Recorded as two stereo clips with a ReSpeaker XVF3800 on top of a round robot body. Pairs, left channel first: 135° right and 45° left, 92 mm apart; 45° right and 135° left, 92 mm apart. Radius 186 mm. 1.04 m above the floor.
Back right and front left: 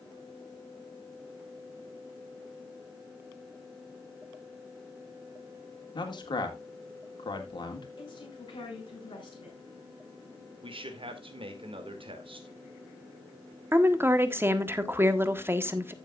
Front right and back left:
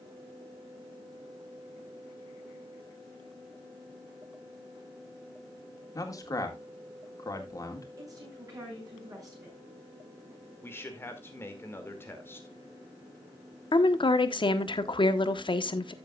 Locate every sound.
5.9 s a man speaking: 95° right, 2 m
8.0 s a woman speaking: 175° right, 7 m
10.6 s a man speaking: 20° left, 2.5 m
13.7 s a woman speaking: 20° right, 1.4 m